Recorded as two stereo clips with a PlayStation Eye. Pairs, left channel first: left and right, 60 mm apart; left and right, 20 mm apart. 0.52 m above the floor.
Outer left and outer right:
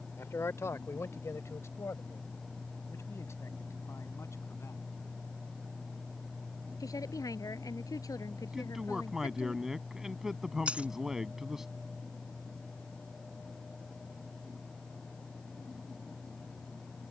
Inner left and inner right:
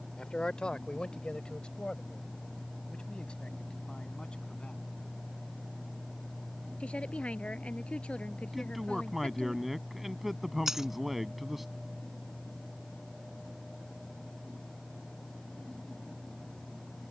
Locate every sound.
0.2 s a man speaking: 50° left (ahead or behind); by 4.8 s 55° left (ahead or behind)
6.8 s a woman speaking: 80° left
8.5 s a man speaking: 10° right (ahead or behind)
10.7 s a dropped coin: 20° right (ahead or behind)